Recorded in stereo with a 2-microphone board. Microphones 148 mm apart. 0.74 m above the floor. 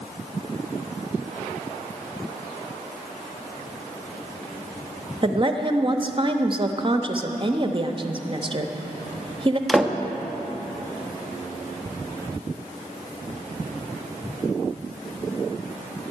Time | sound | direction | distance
5.2 | a woman speaking | 35° right (ahead or behind) | 0.8 m
9.7 | a door slam | centre (ahead or behind) | 0.8 m